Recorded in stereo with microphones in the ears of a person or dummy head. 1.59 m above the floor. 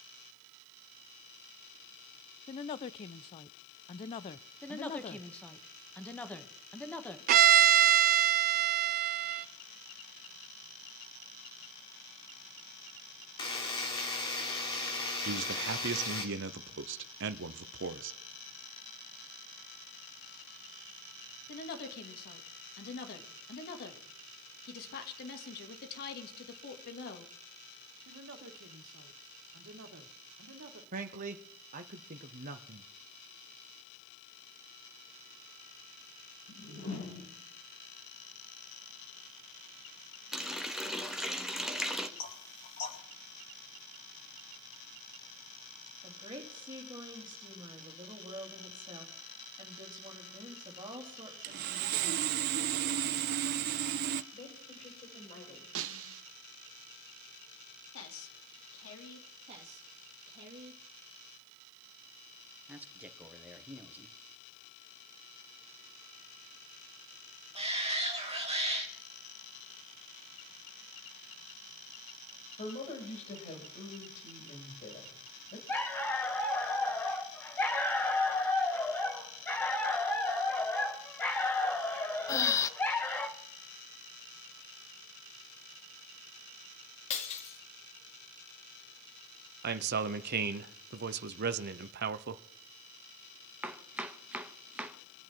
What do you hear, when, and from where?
2.5 s a woman speaking: 25° left (ahead or behind), 0.5 m
4.6 s a woman speaking: 10° left (ahead or behind), 1.6 m
7.3 s a violin: 50° right (ahead or behind), 0.6 m
13.4 s a buzzer: 25° left (ahead or behind), 2 m
15.2 s a man speaking: 70° right (ahead or behind), 0.8 m
21.5 s a woman speaking: 60° left (ahead or behind), 2.5 m
28.1 s a woman speaking: 75° right (ahead or behind), 2 m
30.9 s a man speaking: 45° right (ahead or behind), 0.9 m
36.5 s a whoosh: 70° left (ahead or behind), 8 m
40.3 s a running tap: centre (ahead or behind), 1.4 m
42.2 s knocking: 55° left (ahead or behind), 3.5 m
46.0 s a woman speaking: 20° right (ahead or behind), 3.5 m
51.4 s sawing: 50° right (ahead or behind), 0.7 m
54.3 s a woman speaking: 35° left (ahead or behind), 6 m
55.8 s a snare drum: 75° right (ahead or behind), 1.2 m
57.9 s a woman speaking: 80° left, 3 m
59.5 s a woman speaking: 35° right (ahead or behind), 2.5 m
62.7 s a man speaking: 10° right (ahead or behind), 1.4 m
67.5 s a shout: 30° right (ahead or behind), 2.5 m
72.6 s a man speaking: 45° left (ahead or behind), 3.5 m
75.7 s a dog barking: 15° left (ahead or behind), 2 m
82.3 s breathing: 20° left (ahead or behind), 0.7 m
87.1 s breaking glass: 35° left (ahead or behind), 2.0 m
89.6 s a man speaking: 55° right (ahead or behind), 0.7 m
93.6 s chopping: 5° right (ahead or behind), 1.0 m